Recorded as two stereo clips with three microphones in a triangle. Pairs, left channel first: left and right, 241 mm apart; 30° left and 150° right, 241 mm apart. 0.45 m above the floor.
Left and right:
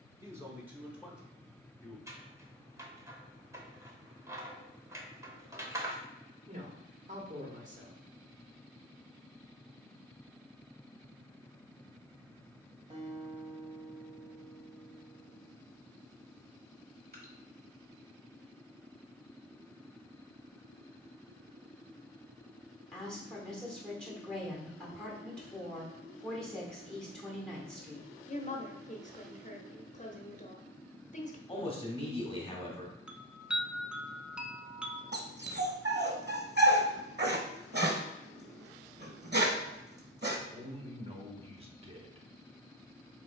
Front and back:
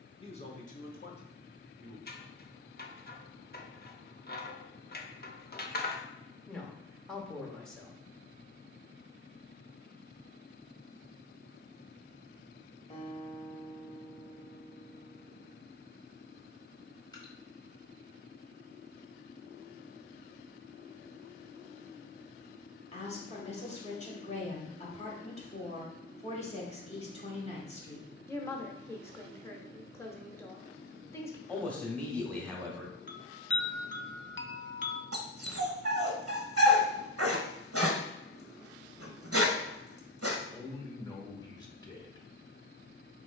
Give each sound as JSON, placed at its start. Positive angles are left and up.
{"t": 0.2, "sound": "a man speaking", "azimuth_deg": -25, "distance_m": 0.9}
{"t": 2.1, "sound": "scissors", "azimuth_deg": -15, "distance_m": 0.7}
{"t": 6.5, "sound": "a man speaking", "azimuth_deg": -55, "distance_m": 1.3}
{"t": 12.9, "sound": "a guitar", "azimuth_deg": -30, "distance_m": 1.4}
{"t": 17.1, "sound": "dripping", "azimuth_deg": -45, "distance_m": 1.4}
{"t": 22.9, "sound": "a woman speaking", "azimuth_deg": 5, "distance_m": 1.4}
{"t": 28.3, "sound": "a woman speaking", "azimuth_deg": 100, "distance_m": 0.8}
{"t": 31.5, "sound": "a man speaking", "azimuth_deg": 105, "distance_m": 1.1}
{"t": 33.1, "sound": "a chime", "azimuth_deg": -5, "distance_m": 0.5}
{"t": 35.1, "sound": "a dog barking", "azimuth_deg": -140, "distance_m": 0.8}
{"t": 40.4, "sound": "a man speaking", "azimuth_deg": -40, "distance_m": 1.1}